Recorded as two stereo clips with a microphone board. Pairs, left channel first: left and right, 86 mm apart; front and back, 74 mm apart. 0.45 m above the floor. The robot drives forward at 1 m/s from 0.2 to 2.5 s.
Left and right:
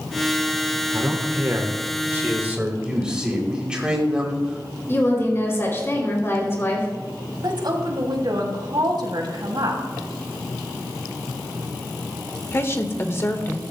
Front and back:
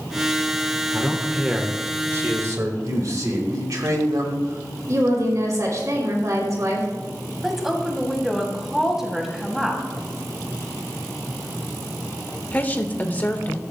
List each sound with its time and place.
0.9 s a man speaking: 55° right, 1.1 m; by 2.7 s 155° right, 1.5 m
2.8 s a man speaking: 170° right, 2 m
4.9 s a woman speaking: 145° left, 3.5 m
7.4 s a woman speaking: 95° right, 2.5 m
12.5 s a woman speaking: 50° left, 1.1 m